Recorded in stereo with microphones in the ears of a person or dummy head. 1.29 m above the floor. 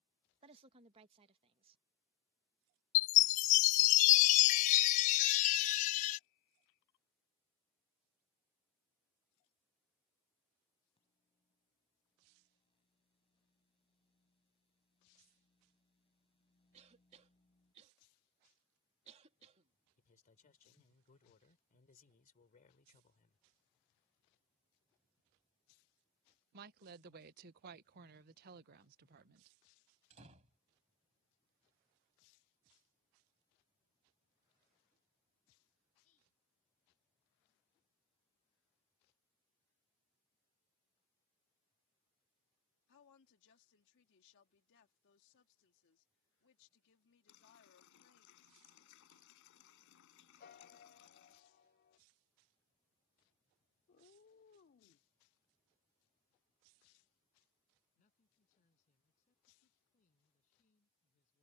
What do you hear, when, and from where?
0.4 s a woman speaking: 35° right (ahead or behind)
3.0 s a chime: 40° left (ahead or behind)
11.0 s a microwave: 30° left (ahead or behind)
16.7 s a cough: 35° right (ahead or behind)
20.0 s a man speaking: 45° left (ahead or behind)
26.5 s a woman speaking: 55° right (ahead or behind)
30.1 s a door slam: 35° right (ahead or behind)
36.0 s a woman speaking: 40° left (ahead or behind)
42.9 s a woman speaking: 65° left (ahead or behind)
47.3 s a running tap: 65° left (ahead or behind)
50.4 s a piano: 55° left (ahead or behind)
53.9 s a cat meowing: 45° left (ahead or behind)
58.0 s a man speaking: 45° left (ahead or behind)